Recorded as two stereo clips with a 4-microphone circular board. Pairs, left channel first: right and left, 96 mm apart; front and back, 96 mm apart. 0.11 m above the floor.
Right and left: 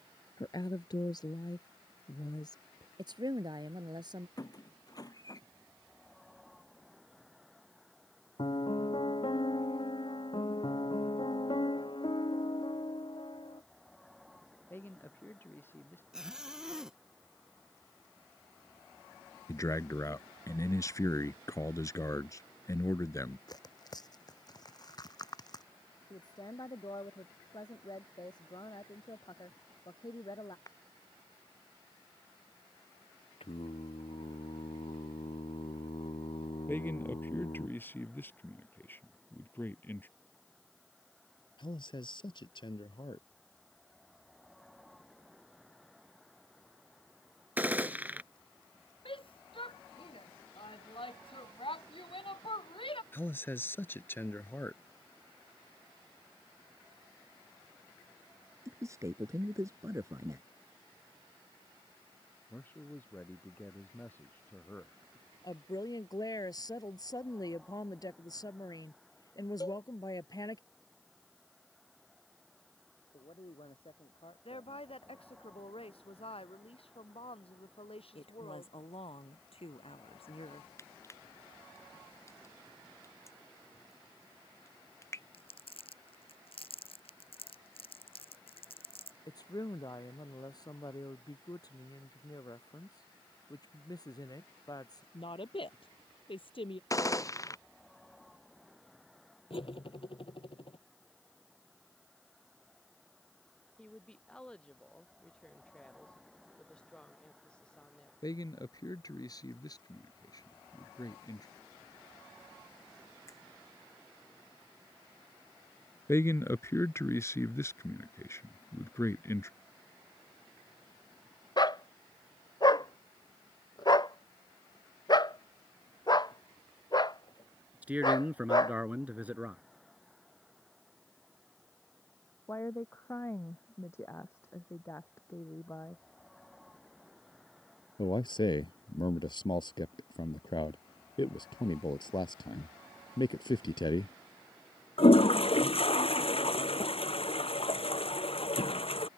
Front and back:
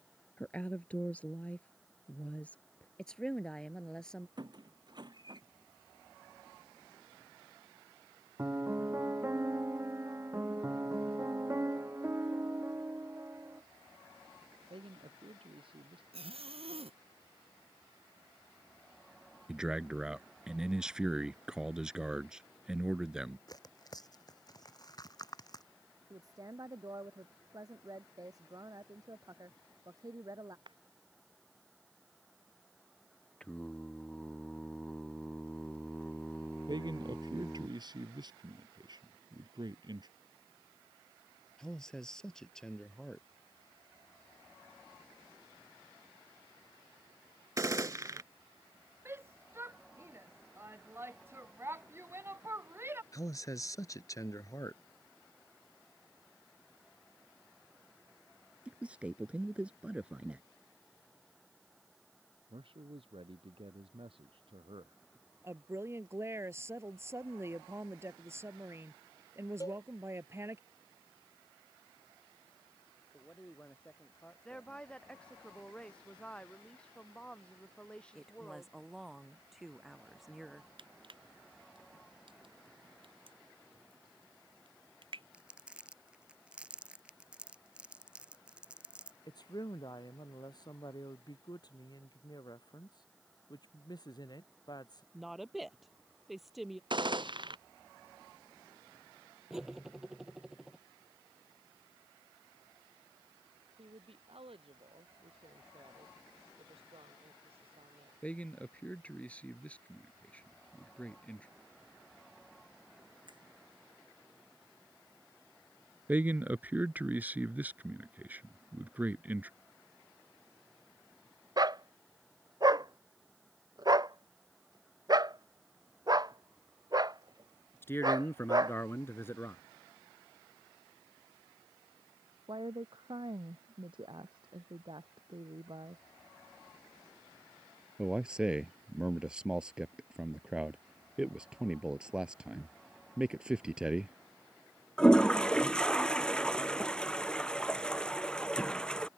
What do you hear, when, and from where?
0.4 s a woman speaking: 70° right
3.0 s a woman speaking: 80° left
4.4 s a squeak: 140° right
8.4 s a piano: 115° right
14.7 s a man speaking: 155° right
16.1 s a zipper: 175° left
19.5 s a man speaking: 105° right
23.5 s tearing paper: 45° right
26.1 s a woman speaking: 130° right
30.7 s a clap: 145° right
33.4 s singing: 80° right
36.7 s a man speaking: 155° right
41.6 s a man speaking: 80° right
47.6 s a gunshot: 155° left
49.0 s a shout: 115° right
53.1 s a man speaking: 35° right
58.6 s a man speaking: 110° left
62.5 s a man speaking: 160° right
65.4 s a woman speaking: 125° right
69.6 s a cowbell: 45° right
73.1 s a man speaking: 70° right
74.5 s a woman speaking: 80° right
78.2 s a woman speaking: 90° right
80.8 s crushing: 150° right
85.3 s crumpling: 100° right
89.3 s a woman speaking: 45° right
95.1 s a woman speaking: 90° right
96.9 s a gunshot: 145° right
99.5 s cutlery clinking: 95° right
103.8 s a woman speaking: 170° right
108.2 s a man speaking: 70° right
113.3 s a finger snap: 145° right
116.1 s a man speaking: 120° right
121.6 s a dog barking: 135° right
127.8 s a man speaking: 35° left
132.5 s a woman speaking: 155° right
138.0 s a man speaking: 100° right
145.0 s a toilet flushing: 80° right